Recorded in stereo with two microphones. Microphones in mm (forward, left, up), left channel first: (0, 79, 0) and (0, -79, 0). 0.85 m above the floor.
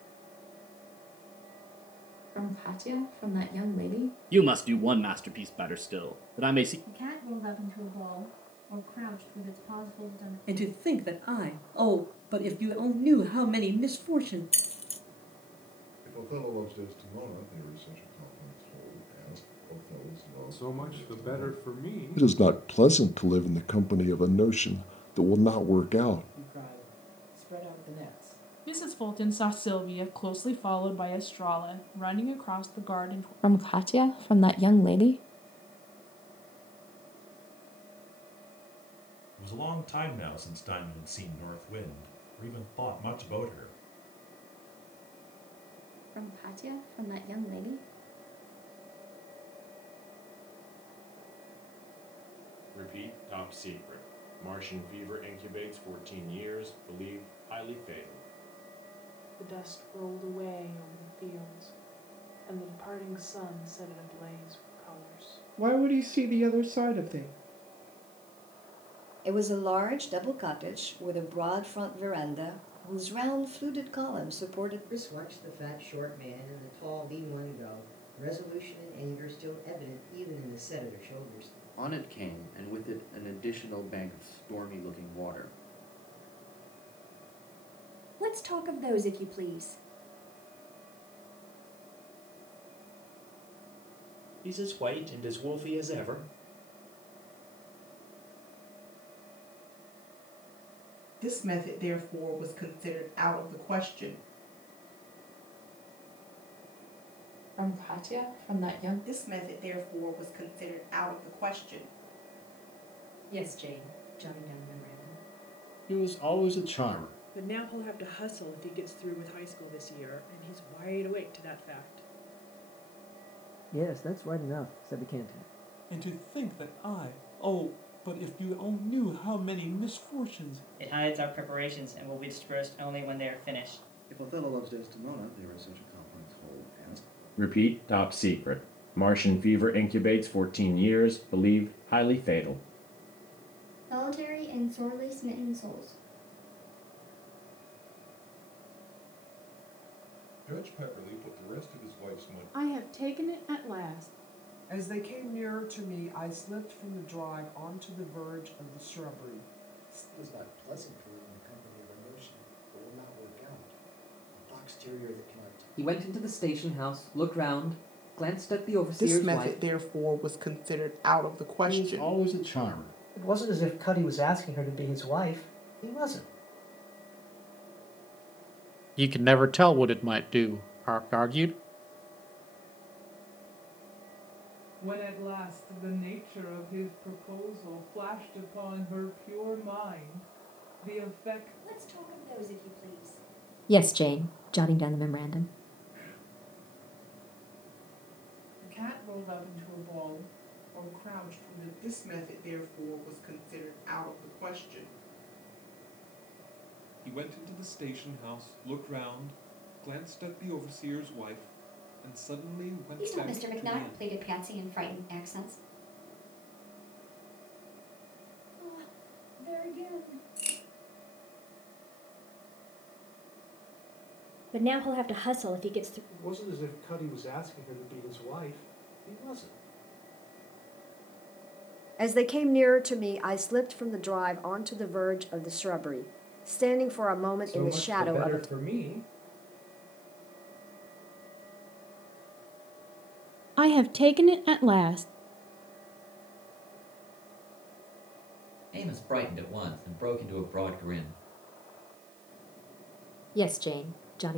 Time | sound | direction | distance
2.4 | a woman speaking | 75° right (ahead or behind) | 3.5 m
4.3 | a man speaking | 50° right (ahead or behind) | 0.7 m
6.9 | a woman speaking | 65° right (ahead or behind) | 6 m
10.5 | a man speaking | 75° right (ahead or behind) | 1.3 m
14.5 | keys jangling | 40° left (ahead or behind) | 0.6 m
16.1 | a man speaking | 80° right | 4 m
20.5 | a man speaking | 30° left (ahead or behind) | 1.6 m
22.2 | a man speaking | 45° left (ahead or behind) | 0.7 m
26.4 | a man speaking | 60° right (ahead or behind) | 5 m
28.7 | a woman speaking | 30° left (ahead or behind) | 1.1 m
33.4 | a woman speaking | 35° left (ahead or behind) | 0.6 m
39.4 | a man speaking | 75° left (ahead or behind) | 2 m
46.1 | a woman speaking | 75° right (ahead or behind) | 1.5 m
52.7 | a man speaking | 40° right (ahead or behind) | 3 m
59.4 | a woman speaking | 5° right (ahead or behind) | 3.5 m
65.6 | a woman speaking | 55° right (ahead or behind) | 1.1 m
69.2 | a woman speaking | 40° right (ahead or behind) | 2 m
74.9 | a man speaking | 70° right (ahead or behind) | 4 m
81.8 | a man speaking | 60° left (ahead or behind) | 1.8 m
88.2 | a woman speaking | 75° right (ahead or behind) | 1.9 m
94.4 | a man speaking | 45° right (ahead or behind) | 3 m
101.2 | a woman speaking | 55° right (ahead or behind) | 5.5 m
107.6 | a woman speaking | 65° right (ahead or behind) | 5.5 m
109.1 | a woman speaking | 65° right (ahead or behind) | 5.5 m
113.3 | a woman speaking | 75° right (ahead or behind) | 4.5 m
115.9 | a man speaking | 40° left (ahead or behind) | 1.2 m
117.3 | a woman speaking | 75° left (ahead or behind) | 1.4 m
123.7 | a man speaking | 20° left (ahead or behind) | 0.6 m
125.9 | a man speaking | 35° left (ahead or behind) | 1.3 m
130.8 | a man speaking | 60° right (ahead or behind) | 2 m
134.1 | a man speaking | 80° right | 1.4 m
137.4 | a man speaking | 70° left (ahead or behind) | 0.8 m
143.9 | a woman speaking | 80° right | 5.5 m
150.5 | a man speaking | 80° right | 4 m
152.5 | a woman speaking | 20° right (ahead or behind) | 1.8 m
154.7 | a woman speaking | 10° right (ahead or behind) | 4 m
160.1 | a man speaking | 45° right (ahead or behind) | 4.5 m
165.8 | a man speaking | 20° left (ahead or behind) | 1.2 m
169.0 | a woman speaking | 30° right (ahead or behind) | 0.9 m
171.7 | a man speaking | 30° left (ahead or behind) | 1.2 m
173.2 | a man speaking | 20° left (ahead or behind) | 3.5 m
179.0 | a man speaking | 5° right (ahead or behind) | 0.5 m
184.8 | a woman speaking | 60° right (ahead or behind) | 2 m
191.6 | a woman speaking | 75° right (ahead or behind) | 5 m
193.7 | a woman speaking | 30° left (ahead or behind) | 0.8 m
195.9 | whispering | 55° right (ahead or behind) | 2.0 m
198.6 | a woman speaking | 60° right (ahead or behind) | 5 m
201.8 | a woman speaking | 75° right (ahead or behind) | 4.5 m
207.1 | a man speaking | 55° right (ahead or behind) | 2 m
213.0 | a woman speaking | 60° right (ahead or behind) | 5.5 m
218.6 | a woman speaking | 80° right | 4.5 m
220.4 | a crack | 85° left | 1.6 m
224.5 | a woman speaking | 45° right (ahead or behind) | 1.2 m
226.1 | a man speaking | 35° left (ahead or behind) | 2.5 m
232.0 | a woman speaking | 5° right (ahead or behind) | 1.1 m
237.5 | a man speaking | 65° right (ahead or behind) | 4 m
243.6 | a woman speaking | 35° right (ahead or behind) | 0.5 m
248.7 | a man speaking | 75° right (ahead or behind) | 4 m
253.3 | a woman speaking | 25° left (ahead or behind) | 0.8 m